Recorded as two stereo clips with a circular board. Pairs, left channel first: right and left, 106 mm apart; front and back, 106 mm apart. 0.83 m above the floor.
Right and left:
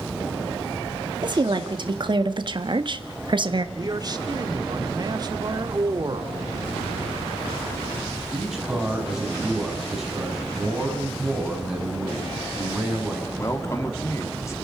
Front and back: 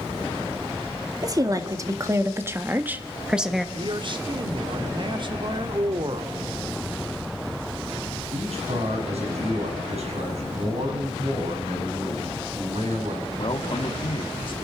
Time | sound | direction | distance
1.2 | a woman speaking | 130° left | 2 m
3.8 | a man speaking | 140° left | 1.6 m
8.3 | a man speaking | 175° left | 6 m
13.4 | a man speaking | 30° right | 2.0 m